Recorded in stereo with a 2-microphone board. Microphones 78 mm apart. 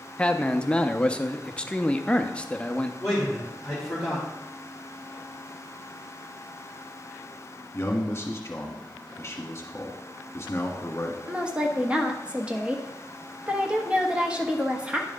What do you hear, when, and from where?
0.2 s a man speaking: 15° left (ahead or behind), 0.6 m
3.0 s a man speaking: centre (ahead or behind), 3 m
7.7 s a man speaking: 35° left (ahead or behind), 1.4 m
11.3 s a woman speaking: 15° right (ahead or behind), 1.0 m